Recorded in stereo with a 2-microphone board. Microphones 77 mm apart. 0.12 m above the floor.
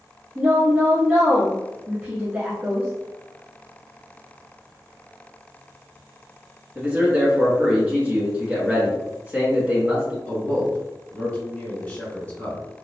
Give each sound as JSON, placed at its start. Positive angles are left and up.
{"t": 0.3, "sound": "a woman speaking", "side_deg": -20, "distance_m": 1.1}
{"t": 6.8, "sound": "a man speaking", "side_deg": -20, "distance_m": 1.1}
{"t": 10.3, "sound": "a man speaking", "side_deg": 20, "distance_m": 1.5}